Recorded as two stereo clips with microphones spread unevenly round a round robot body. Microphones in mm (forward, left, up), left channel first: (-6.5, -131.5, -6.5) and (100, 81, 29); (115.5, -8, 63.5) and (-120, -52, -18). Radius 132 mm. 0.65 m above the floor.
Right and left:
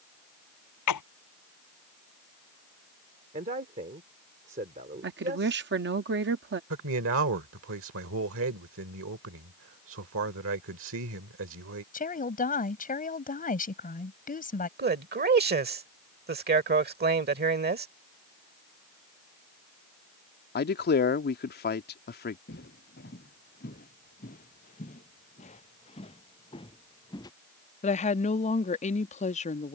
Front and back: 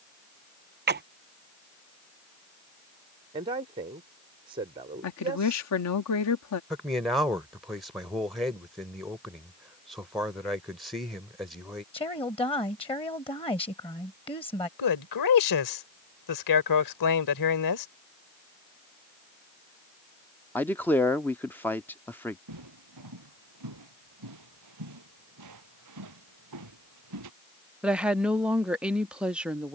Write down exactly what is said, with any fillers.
And I think, said Bellew, I could yes, wish for no greater pleasure. It took me an hour to place my whole head within the opening, so far that I could see him as he lay. Cherry'll die, Cherry'll die, she cried. Do somebody. Good gracious! The Scarecrow exclaimed at hearing this. I declare we could fight a frig. But I had no longer any pleasure in the work.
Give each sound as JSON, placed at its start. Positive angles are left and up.
{"t": 0.9, "sound": "a splash", "azimuth_deg": -120}
{"t": 3.3, "sound": "a man speaking", "azimuth_deg": 130}
{"t": 5.0, "sound": "a woman speaking", "azimuth_deg": 25}
{"t": 6.7, "sound": "a man speaking", "azimuth_deg": 105}
{"t": 11.9, "sound": "a woman speaking", "azimuth_deg": -60}
{"t": 14.8, "sound": "a man speaking", "azimuth_deg": 10}
{"t": 20.6, "sound": "a man speaking", "azimuth_deg": -80}
{"t": 22.5, "sound": "footsteps", "azimuth_deg": -175}
{"t": 27.8, "sound": "a woman speaking", "azimuth_deg": -115}